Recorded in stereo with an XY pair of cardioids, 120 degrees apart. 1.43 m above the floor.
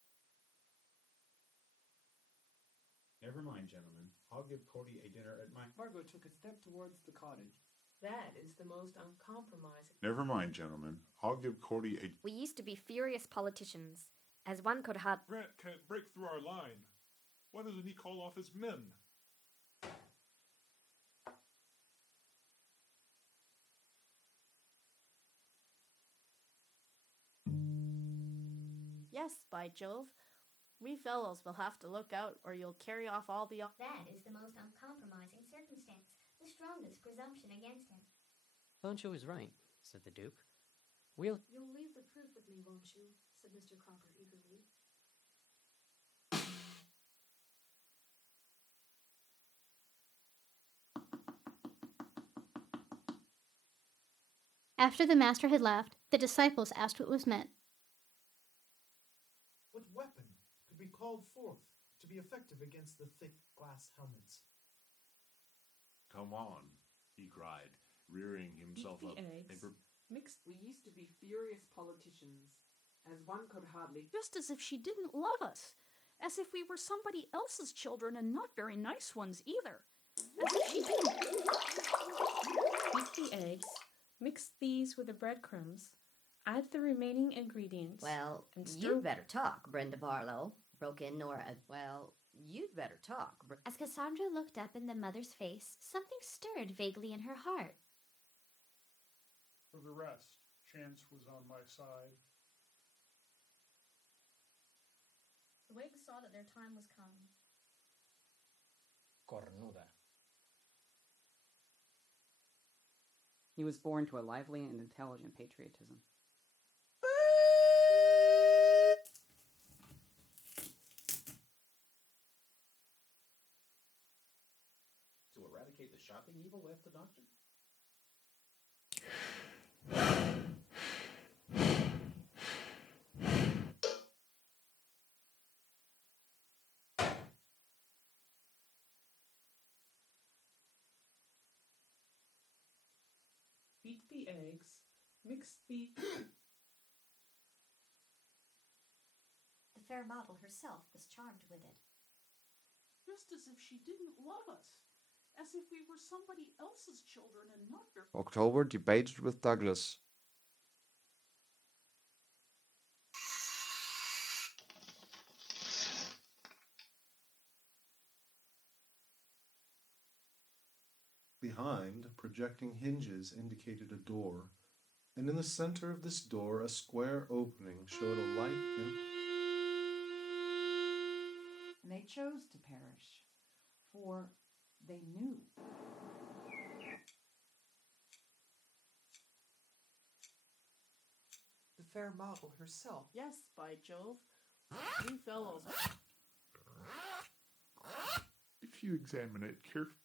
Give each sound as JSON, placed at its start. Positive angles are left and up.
{"t": 3.2, "sound": "a man speaking", "azimuth_deg": 55, "distance_m": 5.5}
{"t": 5.8, "sound": "a man speaking", "azimuth_deg": 45, "distance_m": 2.5}
{"t": 8.0, "sound": "a woman speaking", "azimuth_deg": 40, "distance_m": 6.0}
{"t": 10.0, "sound": "a man speaking", "azimuth_deg": 0, "distance_m": 1.1}
{"t": 12.2, "sound": "a woman speaking", "azimuth_deg": -25, "distance_m": 0.7}
{"t": 15.3, "sound": "a man speaking", "azimuth_deg": 25, "distance_m": 1.8}
{"t": 19.8, "sound": "a gunshot", "azimuth_deg": 55, "distance_m": 1.8}
{"t": 21.3, "sound": "a thud", "azimuth_deg": 35, "distance_m": 3.0}
{"t": 27.5, "sound": "a guitar", "azimuth_deg": 45, "distance_m": 7.0}
{"t": 29.1, "sound": "a woman speaking", "azimuth_deg": -25, "distance_m": 0.7}
{"t": 33.8, "sound": "a woman speaking", "azimuth_deg": 30, "distance_m": 7.0}
{"t": 38.8, "sound": "a man speaking", "azimuth_deg": 55, "distance_m": 0.5}
{"t": 41.5, "sound": "a woman speaking", "azimuth_deg": 30, "distance_m": 5.0}
{"t": 46.3, "sound": "a snare drum", "azimuth_deg": 40, "distance_m": 4.0}
{"t": 51.0, "sound": "tapping", "azimuth_deg": 10, "distance_m": 1.7}
{"t": 54.8, "sound": "a woman speaking", "azimuth_deg": -50, "distance_m": 0.5}
{"t": 59.7, "sound": "a man speaking", "azimuth_deg": 40, "distance_m": 7.0}
{"t": 66.1, "sound": "a man speaking", "azimuth_deg": 40, "distance_m": 1.6}
{"t": 68.8, "sound": "a woman speaking", "azimuth_deg": -65, "distance_m": 1.1}
{"t": 70.5, "sound": "a woman speaking", "azimuth_deg": 25, "distance_m": 2.5}
{"t": 74.1, "sound": "a woman speaking", "azimuth_deg": 15, "distance_m": 0.6}
{"t": 80.2, "sound": "dripping", "azimuth_deg": 30, "distance_m": 1.2}
{"t": 82.9, "sound": "a woman speaking", "azimuth_deg": 65, "distance_m": 0.9}
{"t": 88.0, "sound": "a woman speaking", "azimuth_deg": -15, "distance_m": 1.2}
{"t": 91.7, "sound": "a woman speaking", "azimuth_deg": -20, "distance_m": 1.1}
{"t": 93.7, "sound": "a woman speaking", "azimuth_deg": 10, "distance_m": 1.1}
{"t": 99.7, "sound": "a man speaking", "azimuth_deg": 55, "distance_m": 3.0}
{"t": 105.7, "sound": "a woman speaking", "azimuth_deg": 55, "distance_m": 7.0}
{"t": 109.3, "sound": "a man speaking", "azimuth_deg": -65, "distance_m": 1.3}
{"t": 113.6, "sound": "a man speaking", "azimuth_deg": -10, "distance_m": 0.6}
{"t": 117.0, "sound": "a scream", "azimuth_deg": 35, "distance_m": 1.2}
{"t": 119.0, "sound": "tearing paper", "azimuth_deg": 15, "distance_m": 2.5}
{"t": 125.3, "sound": "a man speaking", "azimuth_deg": 45, "distance_m": 4.5}
{"t": 128.9, "sound": "breathing", "azimuth_deg": 50, "distance_m": 0.7}
{"t": 133.8, "sound": "a cowbell", "azimuth_deg": 55, "distance_m": 0.7}
{"t": 137.0, "sound": "a gunshot", "azimuth_deg": 50, "distance_m": 3.5}
{"t": 143.8, "sound": "a woman speaking", "azimuth_deg": 55, "distance_m": 2.5}
{"t": 146.0, "sound": "a gasp", "azimuth_deg": 30, "distance_m": 5.5}
{"t": 149.8, "sound": "a woman speaking", "azimuth_deg": 0, "distance_m": 3.0}
{"t": 153.1, "sound": "a woman speaking", "azimuth_deg": 35, "distance_m": 3.5}
{"t": 158.1, "sound": "a man speaking", "azimuth_deg": -15, "distance_m": 0.5}
{"t": 163.1, "sound": "cutlery clinking", "azimuth_deg": -25, "distance_m": 1.7}
{"t": 164.6, "sound": "tearing paper", "azimuth_deg": 10, "distance_m": 1.3}
{"t": 171.4, "sound": "a man speaking", "azimuth_deg": -20, "distance_m": 2.0}
{"t": 177.9, "sound": "a violin", "azimuth_deg": -35, "distance_m": 1.1}
{"t": 181.8, "sound": "a woman speaking", "azimuth_deg": 10, "distance_m": 2.0}
{"t": 185.6, "sound": "a bird", "azimuth_deg": 35, "distance_m": 2.0}
{"t": 187.1, "sound": "scissors", "azimuth_deg": 50, "distance_m": 5.0}
{"t": 191.8, "sound": "a woman speaking", "azimuth_deg": -35, "distance_m": 2.5}
{"t": 193.1, "sound": "a woman speaking", "azimuth_deg": 30, "distance_m": 1.9}
{"t": 194.7, "sound": "a zipper", "azimuth_deg": -15, "distance_m": 0.7}
{"t": 198.6, "sound": "a man speaking", "azimuth_deg": -20, "distance_m": 0.9}